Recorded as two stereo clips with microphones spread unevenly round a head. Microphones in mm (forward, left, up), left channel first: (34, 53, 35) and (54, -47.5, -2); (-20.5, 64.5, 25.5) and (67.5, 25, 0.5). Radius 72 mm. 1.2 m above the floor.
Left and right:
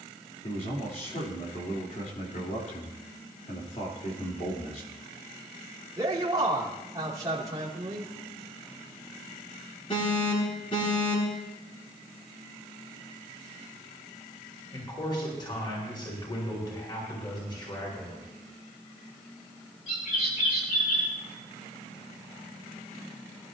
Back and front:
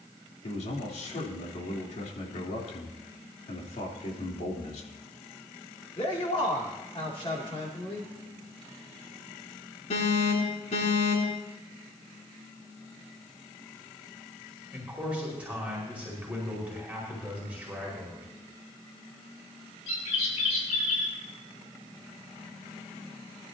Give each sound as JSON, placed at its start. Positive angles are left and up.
{"t": 0.4, "sound": "a man speaking", "azimuth_deg": 150, "distance_m": 3.5}
{"t": 6.0, "sound": "a man speaking", "azimuth_deg": -145, "distance_m": 2.5}
{"t": 9.9, "sound": "an alarm", "azimuth_deg": 160, "distance_m": 9.5}
{"t": 14.7, "sound": "a man speaking", "azimuth_deg": 55, "distance_m": 5.0}
{"t": 19.9, "sound": "a bird", "azimuth_deg": 150, "distance_m": 6.0}